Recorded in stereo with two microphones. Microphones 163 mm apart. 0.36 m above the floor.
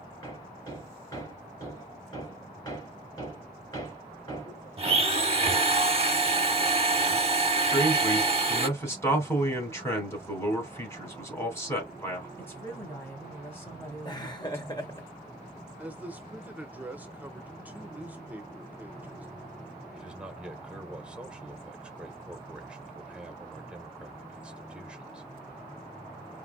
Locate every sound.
0.2 s hammering: 25° left (ahead or behind), 3.5 m
4.8 s a blender: 35° right (ahead or behind), 0.8 m
7.7 s a man speaking: 15° left (ahead or behind), 2.5 m
12.4 s a woman speaking: 15° left (ahead or behind), 2.5 m
14.1 s laughter: 25° left (ahead or behind), 1.1 m
15.8 s a man speaking: 10° right (ahead or behind), 0.8 m
19.9 s a man speaking: 5° right (ahead or behind), 1.2 m